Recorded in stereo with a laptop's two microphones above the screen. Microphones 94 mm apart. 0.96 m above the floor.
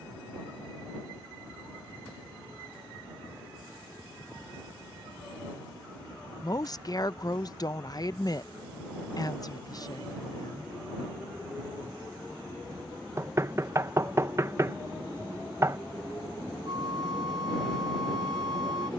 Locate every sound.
6.4 s a woman speaking: 45° left (ahead or behind)
13.2 s knocking: 30° right (ahead or behind)
16.6 s a flute: 60° right (ahead or behind)